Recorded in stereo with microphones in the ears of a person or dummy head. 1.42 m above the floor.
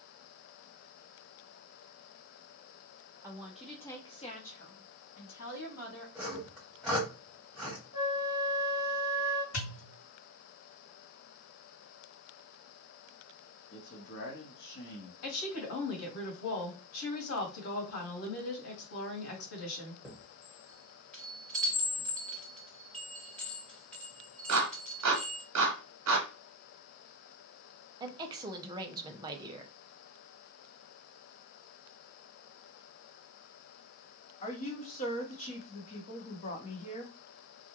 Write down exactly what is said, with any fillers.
I want you to take a sandwich home and tell your mother... It's a dreaded shame. If she could only get rid of wool, she resolved to go upon a limited exploring expedition. An excellent arrangement, my dear. Are you, sir, the chief of the people who brought me here?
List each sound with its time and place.
3.2 s a woman speaking: 15° right (ahead or behind), 0.8 m; by 6.0 s 75° left (ahead or behind), 1.3 m
6.2 s sawing: centre (ahead or behind), 1.3 m
7.9 s a flute: 45° left (ahead or behind), 1.2 m
9.5 s a pop: 65° left (ahead or behind), 1.1 m
13.7 s a man speaking: 55° left (ahead or behind), 0.9 m
15.2 s a woman speaking: 80° left, 1.2 m
20.0 s a chime: 5° left (ahead or behind), 1.2 m
24.5 s a clap: 75° right (ahead or behind), 0.8 m
28.0 s a woman speaking: 20° right (ahead or behind), 0.5 m
34.4 s a woman speaking: 35° left (ahead or behind), 0.8 m